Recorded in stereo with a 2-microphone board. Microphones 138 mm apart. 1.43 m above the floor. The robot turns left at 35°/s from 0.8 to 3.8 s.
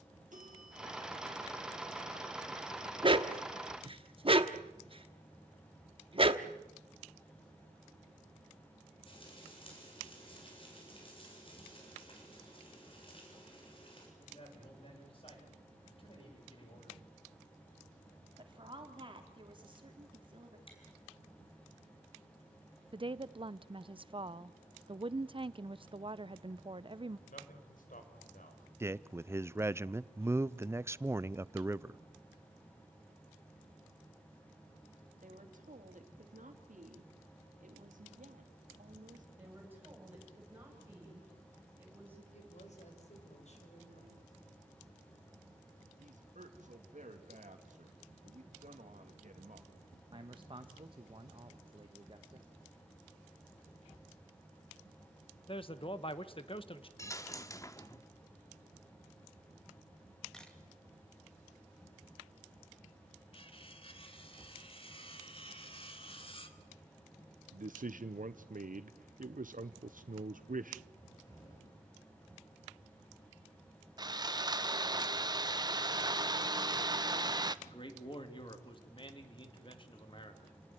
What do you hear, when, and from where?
0.3 s a bell: 70° right (ahead or behind), 9 m; by 1.3 s 85° right, 9 m
3.0 s a dog barking: 40° right (ahead or behind), 1.1 m
9.1 s frying: 40° left (ahead or behind), 7 m
14.2 s a man speaking: 45° left (ahead or behind), 9 m
18.4 s a woman speaking: 40° right (ahead or behind), 3.5 m
20.7 s chewing: 40° left (ahead or behind), 6.5 m
22.9 s a woman speaking: 40° right (ahead or behind), 0.7 m
27.3 s a man speaking: 80° left, 5 m
28.8 s a man speaking: 20° right (ahead or behind), 0.6 m
35.2 s a woman speaking: 70° right (ahead or behind), 3 m
39.4 s a woman speaking: 15° right (ahead or behind), 9.5 m
42.3 s a woman speaking: 55° left (ahead or behind), 6 m
46.0 s a man speaking: 65° right (ahead or behind), 2 m
50.1 s a man speaking: 40° right (ahead or behind), 1.2 m
55.5 s a man speaking: 40° left (ahead or behind), 1.2 m
57.0 s a dropped coin: 25° left (ahead or behind), 1.1 m
60.3 s a camera shutter: 5° left (ahead or behind), 3 m
63.3 s cutlery clinking: 45° left (ahead or behind), 1.9 m
67.5 s a man speaking: 80° right, 0.8 m
71.0 s a cupboard door: 25° left (ahead or behind), 10 m
74.0 s sawing: 30° right (ahead or behind), 0.7 m
77.7 s a man speaking: 35° left (ahead or behind), 2.5 m